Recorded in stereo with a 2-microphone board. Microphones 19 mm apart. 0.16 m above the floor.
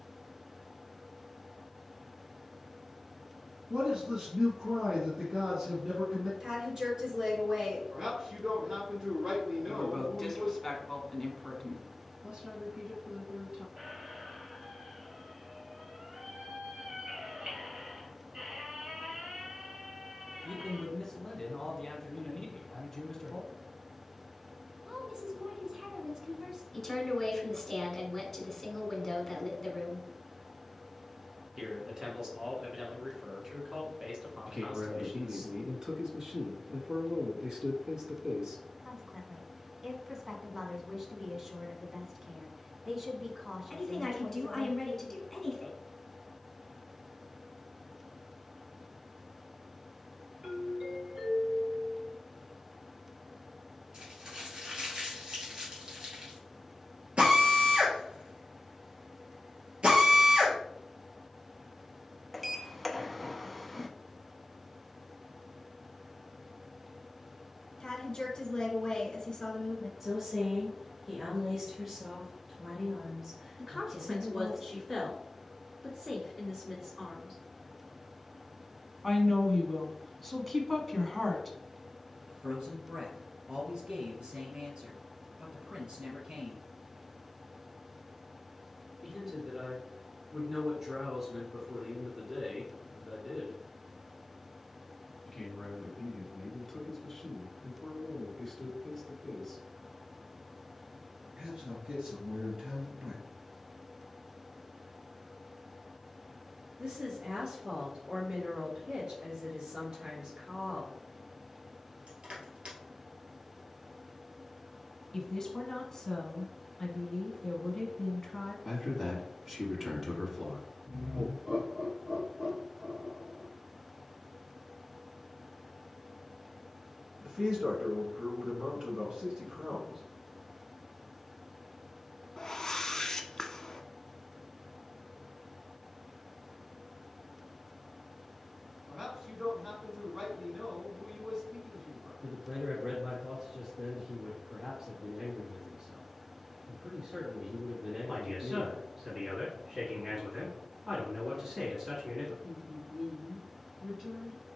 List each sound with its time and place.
3.7 s a man speaking: 25° right (ahead or behind), 1.7 m
6.4 s a woman speaking: 35° right (ahead or behind), 2 m
7.9 s a man speaking: 35° right (ahead or behind), 2.5 m
9.7 s a woman speaking: centre (ahead or behind), 1.1 m
12.2 s a woman speaking: 55° right (ahead or behind), 2.5 m
13.8 s a squeak: 60° right (ahead or behind), 2 m
20.4 s a man speaking: 20° left (ahead or behind), 1.1 m
24.9 s a woman speaking: 30° right (ahead or behind), 1.2 m
26.7 s a woman speaking: centre (ahead or behind), 1.5 m
31.6 s a man speaking: 35° right (ahead or behind), 1.6 m
34.5 s a man speaking: 35° right (ahead or behind), 1.3 m
38.9 s a woman speaking: 20° right (ahead or behind), 1.1 m
43.7 s a woman speaking: 10° left (ahead or behind), 1.3 m
50.4 s a doorbell: 55° right (ahead or behind), 2.5 m
53.9 s crumpling: 35° right (ahead or behind), 2.5 m
57.2 s a drill: 65° right (ahead or behind), 2 m
62.3 s a sliding door: 5° right (ahead or behind), 0.5 m
67.8 s a woman speaking: 35° left (ahead or behind), 1.1 m
70.0 s a woman speaking: 10° right (ahead or behind), 1.7 m
73.6 s a woman speaking: 15° right (ahead or behind), 1.6 m
79.0 s a woman speaking: 5° right (ahead or behind), 1.1 m
82.3 s a man speaking: 70° right (ahead or behind), 2.5 m
89.0 s a man speaking: 20° right (ahead or behind), 1.3 m
95.3 s a man speaking: 5° left (ahead or behind), 1.4 m
101.4 s a man speaking: 60° right (ahead or behind), 2.5 m
106.8 s a woman speaking: 55° right (ahead or behind), 2.5 m
112.1 s crushing: 70° right (ahead or behind), 2 m
115.1 s a woman speaking: 25° left (ahead or behind), 1.2 m
118.7 s a man speaking: 20° right (ahead or behind), 1.4 m
120.9 s laughter: 55° right (ahead or behind), 1.8 m
127.2 s a man speaking: 50° right (ahead or behind), 2.5 m
132.4 s a whoosh: 25° left (ahead or behind), 0.5 m
138.9 s a man speaking: 25° right (ahead or behind), 1.5 m
142.2 s a man speaking: 25° right (ahead or behind), 1.7 m
148.1 s a man speaking: 20° right (ahead or behind), 1.9 m
152.4 s a woman speaking: 30° right (ahead or behind), 1.7 m